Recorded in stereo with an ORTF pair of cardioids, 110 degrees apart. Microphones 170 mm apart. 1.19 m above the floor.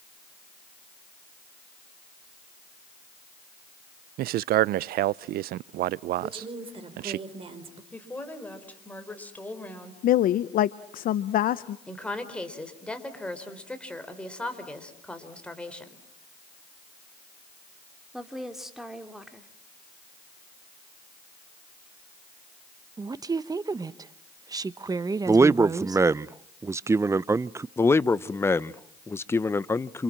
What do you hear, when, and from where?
4.2 s a man speaking: 70° right, 0.5 m
6.2 s a woman speaking: 35° right, 5 m
7.9 s a woman speaking: 10° left, 4.5 m
10.0 s a woman speaking: 60° left, 0.7 m
11.9 s a woman speaking: 5° left, 4 m
18.1 s a woman speaking: straight ahead, 3 m
23.0 s a woman speaking: 20° right, 0.9 m
25.3 s a man speaking: 15° right, 0.5 m
27.8 s a man speaking: 15° left, 0.8 m